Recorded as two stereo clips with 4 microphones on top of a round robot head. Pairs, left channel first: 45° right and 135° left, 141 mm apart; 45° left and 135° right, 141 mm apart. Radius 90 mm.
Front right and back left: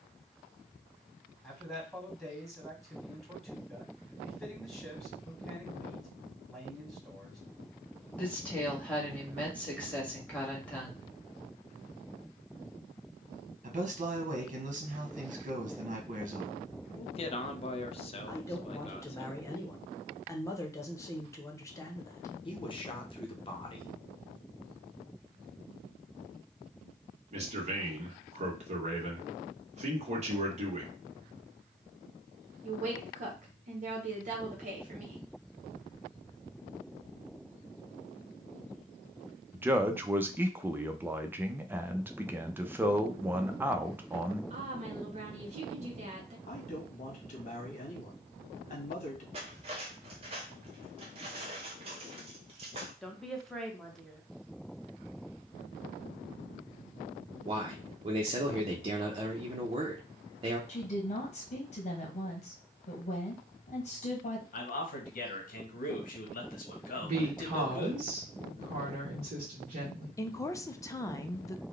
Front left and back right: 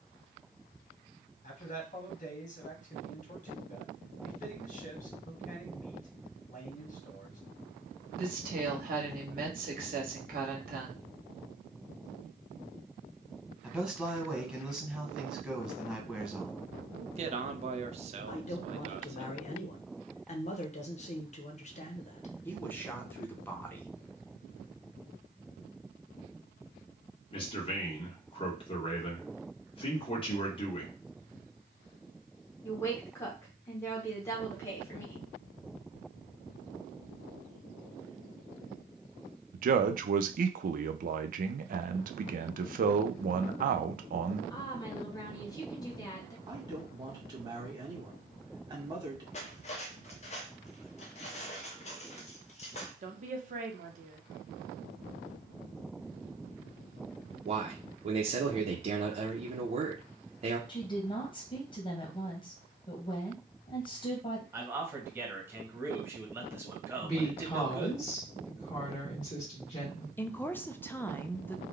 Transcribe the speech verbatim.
After that followed days of activity in Tortuga, refitting the ships, boucanning wheat, laying in stores. This tale had an immense success in Carentan. I best lie awake and listen how things go as the night wears on. We'll get on by ourselves. I don't want you to marry anyone, and Mother doesn't seem to understand that. He was shot through the body. Mister Vane, croaked the raven, think what you are doing. You wake the cook, and there'll be the double to pay for me. Judge was equally obliging and began to fill one out on... Ah, my little brownie, if you can do that... I don't want to marry anyone, and Mother... D Don't be afraid, my dear. Why? When they settle here, they dare not utter even a word. They are... She did not speak to them at once, but went and stood by... I've offered to get her a kangaroo if she would let this one go. Because, Carter insisted gently. In course of time, the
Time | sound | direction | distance
1.4 | a man speaking | 45° left | 1.6 m
8.2 | a woman speaking | 125° right | 1.7 m
13.6 | a man speaking | 140° left | 1.1 m
16.9 | a man speaking | 90° right | 0.6 m
18.3 | a man speaking | 20° left | 0.9 m
22.4 | a man speaking | 25° right | 0.9 m
27.3 | a man speaking | 95° left | 1.2 m
32.6 | a woman speaking | 115° left | 1.0 m
39.5 | a man speaking | 150° right | 0.6 m
44.5 | a woman speaking | 105° left | 0.9 m
46.5 | a man speaking | 75° right | 1.7 m
49.3 | cutlery clinking | 85° left | 0.7 m
53.0 | a woman speaking | 130° right | 1.0 m
57.5 | a man speaking | 170° right | 0.7 m
60.7 | a woman speaking | 10° right | 0.9 m
64.5 | a man speaking | 60° right | 1.2 m
67.0 | a woman speaking | 105° left | 1.1 m
70.2 | a woman speaking | 10° right | 0.5 m